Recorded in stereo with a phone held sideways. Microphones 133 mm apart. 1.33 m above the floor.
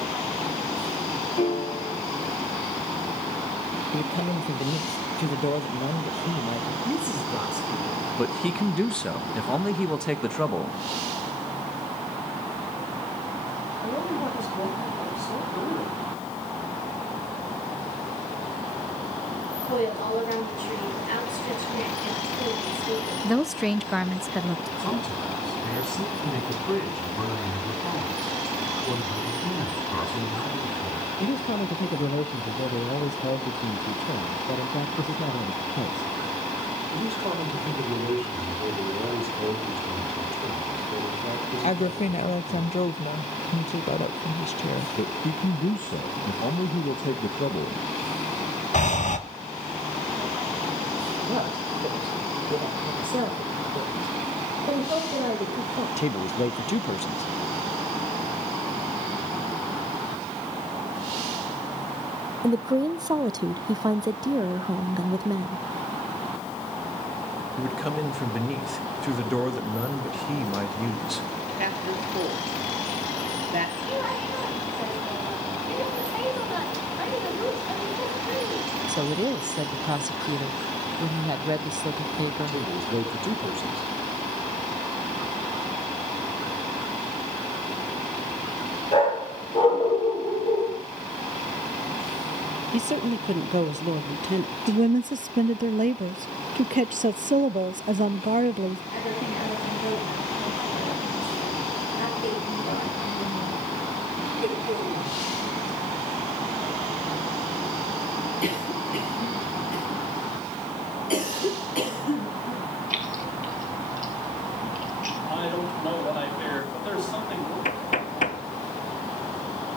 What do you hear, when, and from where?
1.4 s a piano: 50° left (ahead or behind), 0.6 m
3.9 s a man speaking: 55° left (ahead or behind), 1.5 m
6.8 s a man speaking: 10° right (ahead or behind), 4 m
8.2 s a man speaking: 5° left (ahead or behind), 1.5 m
13.8 s a man speaking: 20° left (ahead or behind), 10 m
19.6 s a woman speaking: 75° left (ahead or behind), 8.5 m
23.2 s a woman speaking: centre (ahead or behind), 0.7 m
24.8 s a man speaking: 5° left (ahead or behind), 10 m
31.2 s a man speaking: 60° left (ahead or behind), 1.1 m
36.9 s a man speaking: 45° right (ahead or behind), 4 m
41.6 s a woman speaking: 55° left (ahead or behind), 0.6 m
45.0 s a man speaking: 85° left, 1.4 m
48.7 s breathing: 65° left (ahead or behind), 1.4 m
51.2 s a woman speaking: 40° right (ahead or behind), 6.5 m
56.0 s a man speaking: 55° left (ahead or behind), 0.6 m
62.4 s a woman speaking: 30° right (ahead or behind), 0.7 m
67.6 s a man speaking: centre (ahead or behind), 2.5 m
71.6 s a man speaking: 85° right, 3 m
73.8 s a woman speaking: 5° left (ahead or behind), 8.5 m
78.9 s a woman speaking: 30° right (ahead or behind), 0.7 m
82.5 s a man speaking: 45° right (ahead or behind), 3 m
88.9 s a dog barking: 45° left (ahead or behind), 6 m
92.7 s a woman speaking: 60° right (ahead or behind), 1.0 m
94.7 s a woman speaking: 70° right (ahead or behind), 0.5 m
98.9 s a woman speaking: 90° left, 8.5 m
104.2 s a woman speaking: 65° right (ahead or behind), 8 m
108.4 s a cough: 85° left, 9.5 m
112.9 s keys jangling: 80° right, 3.5 m
115.3 s a man speaking: 10° left (ahead or behind), 9 m
117.7 s knocking: 70° left (ahead or behind), 1.3 m